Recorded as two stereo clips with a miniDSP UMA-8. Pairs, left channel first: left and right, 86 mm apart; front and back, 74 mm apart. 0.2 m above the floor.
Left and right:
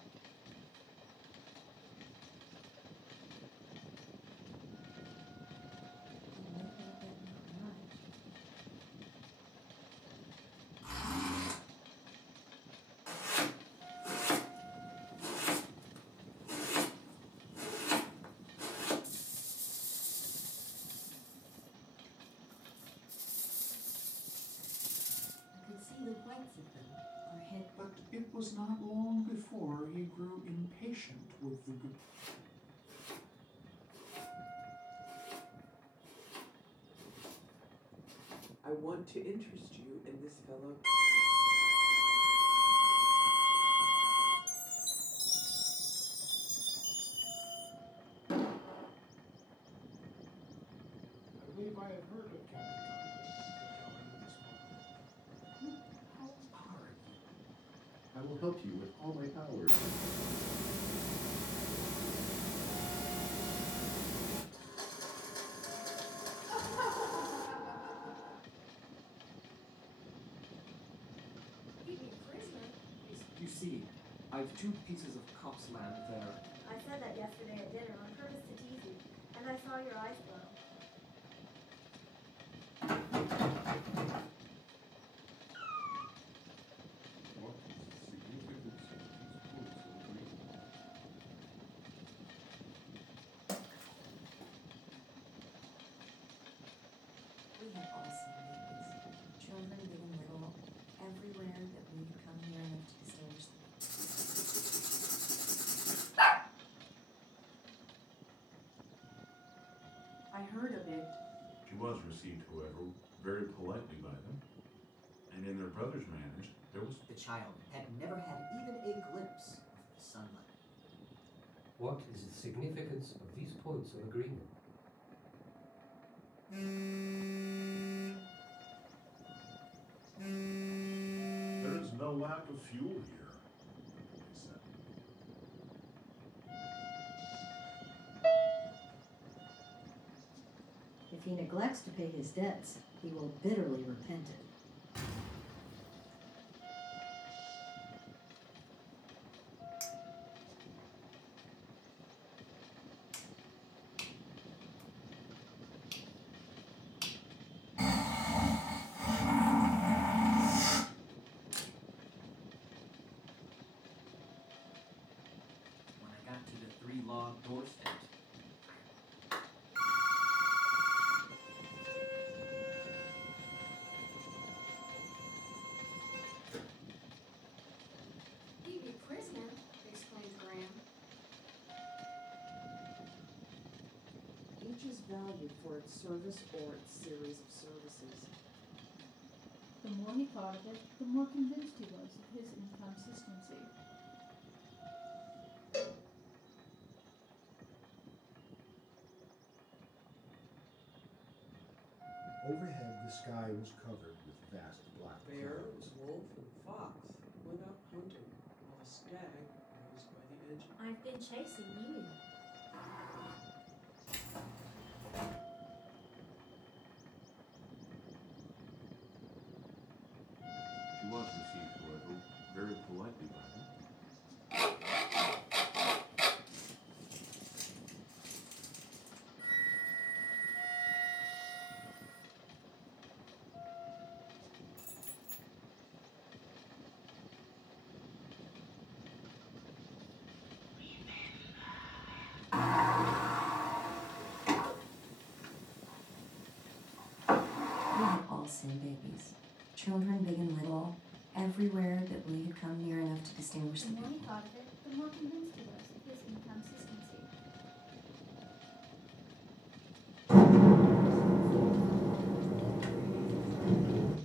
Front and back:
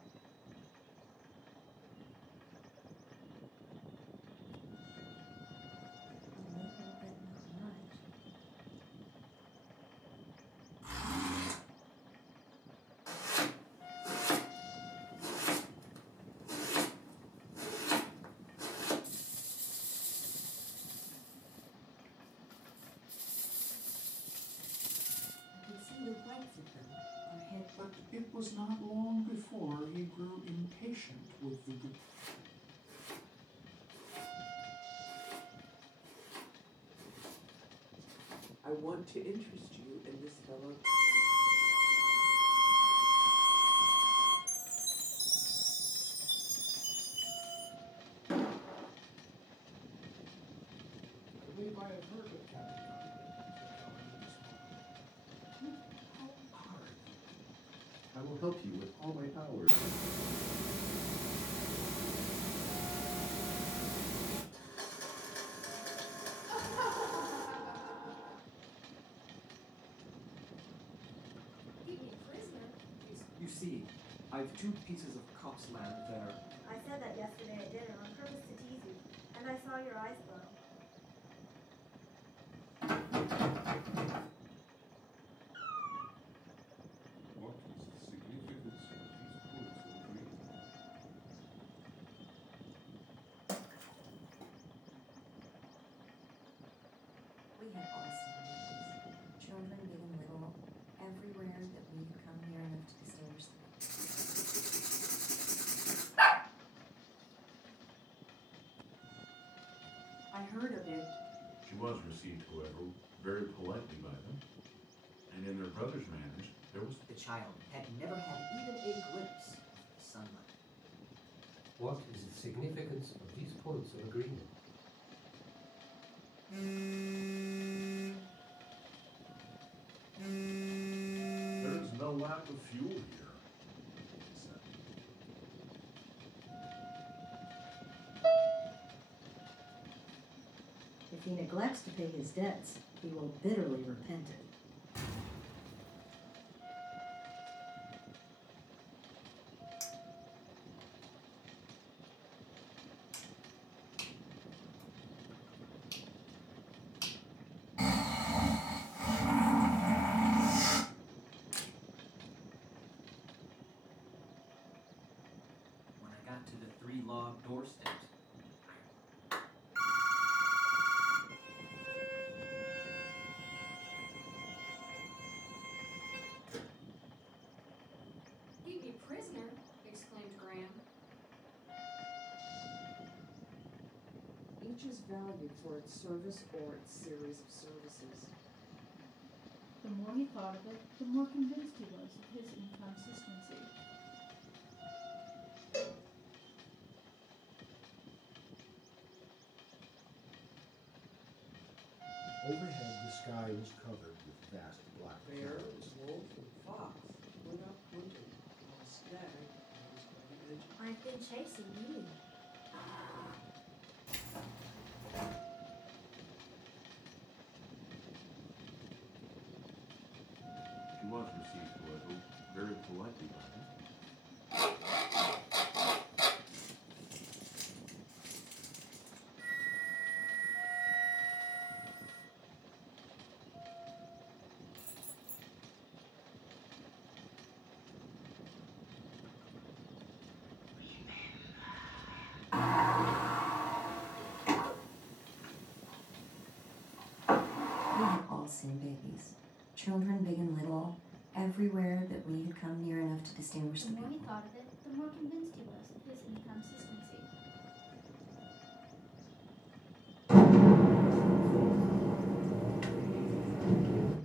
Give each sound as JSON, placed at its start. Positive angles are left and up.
{"t": 6.3, "sound": "a woman speaking", "azimuth_deg": 105, "distance_m": 1.9}
{"t": 10.8, "sound": "a zipper", "azimuth_deg": 160, "distance_m": 2.0}
{"t": 13.1, "sound": "chopping", "azimuth_deg": 35, "distance_m": 0.8}
{"t": 19.0, "sound": "a rattle", "azimuth_deg": -110, "distance_m": 0.7}
{"t": 25.5, "sound": "a woman speaking", "azimuth_deg": 0, "distance_m": 1.1}
{"t": 27.8, "sound": "a woman speaking", "azimuth_deg": 155, "distance_m": 2.0}
{"t": 32.0, "sound": "chopping", "azimuth_deg": 145, "distance_m": 1.5}
{"t": 38.6, "sound": "a woman speaking", "azimuth_deg": 110, "distance_m": 1.6}
{"t": 40.8, "sound": "a violin", "azimuth_deg": 175, "distance_m": 0.6}
{"t": 44.5, "sound": "a chime", "azimuth_deg": 120, "distance_m": 1.4}
{"t": 48.3, "sound": "an explosion", "azimuth_deg": 80, "distance_m": 0.6}
{"t": 51.4, "sound": "a man speaking", "azimuth_deg": 145, "distance_m": 1.5}
{"t": 55.6, "sound": "a man speaking", "azimuth_deg": 60, "distance_m": 1.8}
{"t": 58.1, "sound": "a man speaking", "azimuth_deg": 140, "distance_m": 1.1}
{"t": 59.7, "sound": "a hiss", "azimuth_deg": 105, "distance_m": 1.8}
{"t": 64.5, "sound": "a blender", "azimuth_deg": 70, "distance_m": 1.1}
{"t": 66.5, "sound": "laughter", "azimuth_deg": 120, "distance_m": 1.7}
{"t": 71.8, "sound": "a woman speaking", "azimuth_deg": 20, "distance_m": 1.3}
{"t": 73.4, "sound": "a man speaking", "azimuth_deg": 125, "distance_m": 1.2}
{"t": 76.6, "sound": "a woman speaking", "azimuth_deg": 135, "distance_m": 2.0}
{"t": 82.8, "sound": "a rattle", "azimuth_deg": 160, "distance_m": 1.1}
{"t": 85.5, "sound": "a cat meowing", "azimuth_deg": 180, "distance_m": 0.7}
{"t": 87.3, "sound": "a man speaking", "azimuth_deg": 105, "distance_m": 1.6}
{"t": 93.5, "sound": "a splash", "azimuth_deg": 135, "distance_m": 1.4}
{"t": 97.5, "sound": "a woman speaking", "azimuth_deg": 175, "distance_m": 1.4}
{"t": 103.8, "sound": "writing", "azimuth_deg": 80, "distance_m": 0.7}
{"t": 106.2, "sound": "a dog barking", "azimuth_deg": 70, "distance_m": 1.1}
{"t": 110.3, "sound": "a woman speaking", "azimuth_deg": 90, "distance_m": 1.1}
{"t": 111.7, "sound": "a man speaking", "azimuth_deg": 45, "distance_m": 1.5}
{"t": 117.1, "sound": "a man speaking", "azimuth_deg": 110, "distance_m": 1.9}
{"t": 121.8, "sound": "a man speaking", "azimuth_deg": 15, "distance_m": 1.7}
{"t": 126.5, "sound": "a phone buzzing", "azimuth_deg": 75, "distance_m": 1.0}
{"t": 131.6, "sound": "a man speaking", "azimuth_deg": 180, "distance_m": 1.1}
{"t": 138.2, "sound": "a piano", "azimuth_deg": 170, "distance_m": 0.9}
{"t": 141.1, "sound": "a woman speaking", "azimuth_deg": 125, "distance_m": 1.3}
{"t": 144.9, "sound": "an explosion", "azimuth_deg": 15, "distance_m": 1.1}
{"t": 149.8, "sound": "a clink", "azimuth_deg": 30, "distance_m": 1.1}
{"t": 153.1, "sound": "a finger snap", "azimuth_deg": 5, "distance_m": 1.3}
{"t": 157.8, "sound": "snoring", "azimuth_deg": 60, "distance_m": 1.3}
{"t": 161.5, "sound": "a camera shutter", "azimuth_deg": -45, "distance_m": 0.6}
{"t": 166.0, "sound": "a man speaking", "azimuth_deg": 145, "distance_m": 1.4}
{"t": 167.8, "sound": "a clap", "azimuth_deg": 30, "distance_m": 0.8}
{"t": 169.8, "sound": "a phone ringing", "azimuth_deg": -150, "distance_m": 1.1}
{"t": 171.3, "sound": "a violin", "azimuth_deg": -110, "distance_m": 0.8}
{"t": 176.5, "sound": "a microwave", "azimuth_deg": 150, "distance_m": 1.6}
{"t": 178.6, "sound": "a woman speaking", "azimuth_deg": 110, "distance_m": 2.0}
{"t": 184.6, "sound": "a woman speaking", "azimuth_deg": 125, "distance_m": 1.4}
{"t": 189.8, "sound": "a woman speaking", "azimuth_deg": 90, "distance_m": 1.7}
{"t": 195.7, "sound": "a cowbell", "azimuth_deg": 45, "distance_m": 0.7}
{"t": 202.4, "sound": "a man speaking", "azimuth_deg": -80, "distance_m": 1.1}
{"t": 205.1, "sound": "a woman speaking", "azimuth_deg": 165, "distance_m": 1.6}
{"t": 210.8, "sound": "a woman speaking", "azimuth_deg": 130, "distance_m": 1.8}
{"t": 212.7, "sound": "a sliding door", "azimuth_deg": 130, "distance_m": 1.5}
{"t": 214.1, "sound": "keys jangling", "azimuth_deg": 40, "distance_m": 1.0}
{"t": 221.0, "sound": "a man speaking", "azimuth_deg": -35, "distance_m": 1.2}
{"t": 224.5, "sound": "an alarm clock", "azimuth_deg": 5, "distance_m": 1.1}
{"t": 226.5, "sound": "crumpling", "azimuth_deg": 110, "distance_m": 1.8}
{"t": 229.4, "sound": "a flute", "azimuth_deg": 100, "distance_m": 1.9}
{"t": 234.8, "sound": "keys jangling", "azimuth_deg": 180, "distance_m": 0.7}
{"t": 240.4, "sound": "whispering", "azimuth_deg": 155, "distance_m": 1.9}
{"t": 242.5, "sound": "a sliding door", "azimuth_deg": 10, "distance_m": 1.1}
{"t": 247.9, "sound": "a woman speaking", "azimuth_deg": 10, "distance_m": 1.0}
{"t": 253.8, "sound": "a woman speaking", "azimuth_deg": 55, "distance_m": 1.0}
{"t": 260.3, "sound": "a door slam", "azimuth_deg": -105, "distance_m": 1.0}